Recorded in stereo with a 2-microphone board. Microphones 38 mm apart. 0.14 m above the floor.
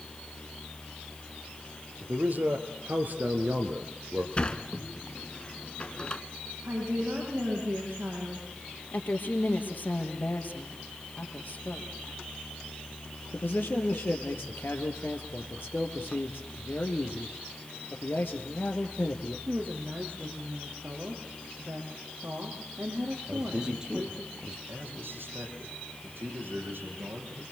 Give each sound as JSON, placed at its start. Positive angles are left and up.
{"t": 2.0, "sound": "a man speaking", "side_deg": -45, "distance_m": 3.0}
{"t": 4.4, "sound": "a sliding door", "side_deg": 30, "distance_m": 1.3}
{"t": 6.6, "sound": "a woman speaking", "side_deg": -60, "distance_m": 9.0}
{"t": 8.9, "sound": "a woman speaking", "side_deg": 50, "distance_m": 4.5}
{"t": 13.3, "sound": "a man speaking", "side_deg": 65, "distance_m": 4.0}
{"t": 19.5, "sound": "a woman speaking", "side_deg": -55, "distance_m": 4.5}
{"t": 23.3, "sound": "a man speaking", "side_deg": -15, "distance_m": 4.0}
{"t": 24.7, "sound": "a man speaking", "side_deg": -60, "distance_m": 7.5}